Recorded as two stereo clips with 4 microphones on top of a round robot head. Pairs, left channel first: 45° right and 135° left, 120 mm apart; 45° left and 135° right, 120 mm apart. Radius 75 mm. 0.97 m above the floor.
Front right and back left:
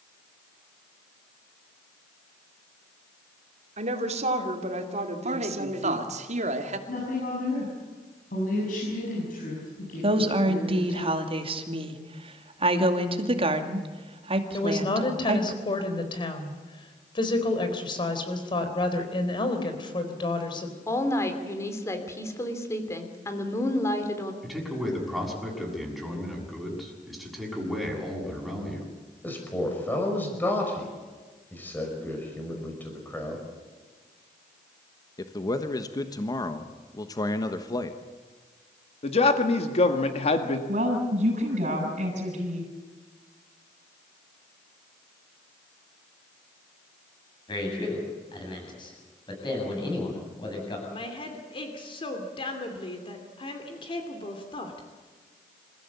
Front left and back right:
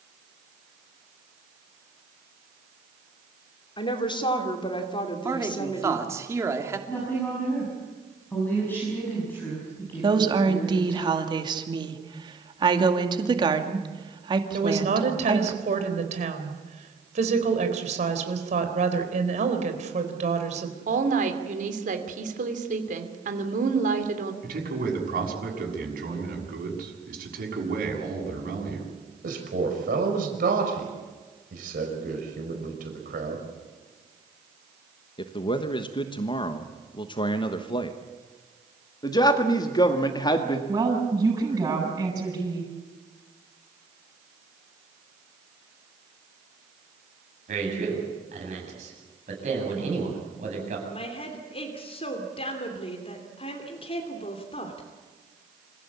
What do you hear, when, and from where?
3.8 s a woman speaking: 100° left, 2.5 m
5.2 s a man speaking: 160° left, 3 m
6.9 s a woman speaking: 30° right, 7 m
10.0 s a woman speaking: 175° left, 2.5 m
14.5 s a woman speaking: 100° right, 3.5 m
20.9 s a woman speaking: 115° right, 3 m
24.4 s a man speaking: 135° right, 6.5 m
29.2 s a man speaking: 125° right, 5.5 m
35.2 s a man speaking: 5° left, 1.3 m
39.0 s a man speaking: 10° right, 1.7 m
40.7 s a woman speaking: 160° left, 6.5 m
47.5 s a man speaking: 100° right, 8.5 m
50.9 s a woman speaking: straight ahead, 3 m